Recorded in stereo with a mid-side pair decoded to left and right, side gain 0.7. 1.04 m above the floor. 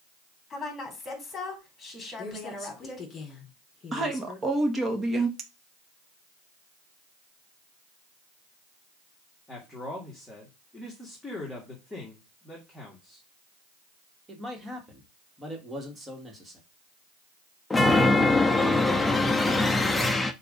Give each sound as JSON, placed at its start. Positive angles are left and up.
{"t": 0.5, "sound": "a woman speaking", "azimuth_deg": 25, "distance_m": 3.5}
{"t": 2.2, "sound": "a woman speaking", "azimuth_deg": 30, "distance_m": 3.5}
{"t": 3.9, "sound": "a woman speaking", "azimuth_deg": -20, "distance_m": 1.3}
{"t": 5.4, "sound": "a clink", "azimuth_deg": -35, "distance_m": 0.8}
{"t": 9.5, "sound": "a man speaking", "azimuth_deg": 10, "distance_m": 1.9}
{"t": 14.3, "sound": "a man speaking", "azimuth_deg": -15, "distance_m": 1.9}
{"t": 17.7, "sound": "a chime", "azimuth_deg": 10, "distance_m": 0.7}